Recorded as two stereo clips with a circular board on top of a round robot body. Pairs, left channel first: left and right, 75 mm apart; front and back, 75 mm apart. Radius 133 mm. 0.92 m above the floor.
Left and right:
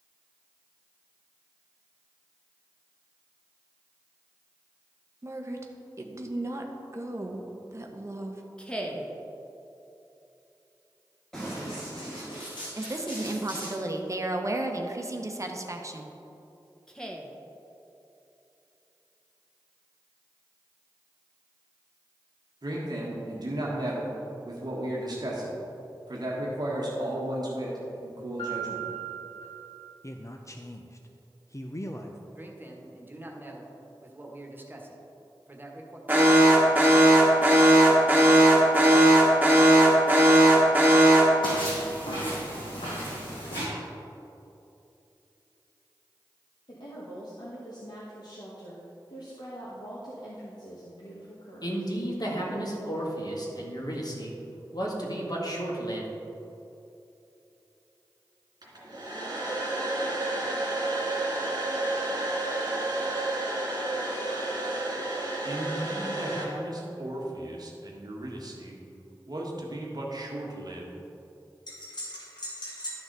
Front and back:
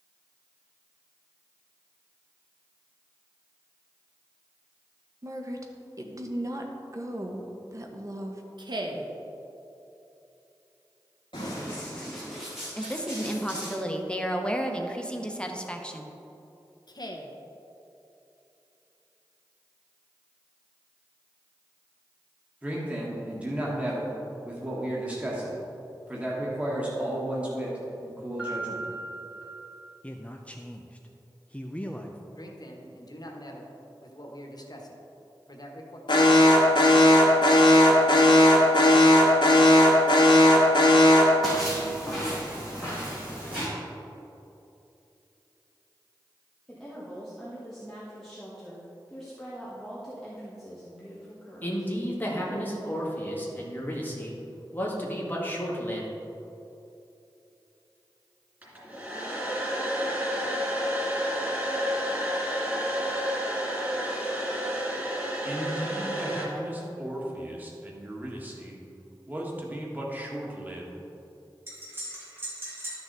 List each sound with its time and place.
5.2 s a woman speaking: 140° right, 1.2 m
8.6 s a woman speaking: 170° left, 1.2 m
11.3 s running footsteps: 5° left, 0.9 m; by 13.8 s 105° left, 3 m
12.8 s a woman speaking: 70° right, 1.1 m
16.9 s a woman speaking: 10° left, 1.0 m
22.6 s a man speaking: 110° right, 1.5 m
28.4 s a piano: 100° left, 3 m
30.0 s a man speaking: 65° left, 0.7 m
32.4 s a man speaking: 25° right, 1.3 m
36.1 s an alarm: 20° right, 1.0 m
41.4 s footsteps: 90° left, 3 m; by 43.7 s 110° left, 3.5 m
46.7 s a woman speaking: 85° left, 1.5 m
51.6 s a man speaking: 65° left, 2.0 m
58.6 s a hair dryer: 115° right, 2.5 m
65.5 s a man speaking: 115° right, 1.7 m
71.7 s cutlery clinking: 115° left, 2.0 m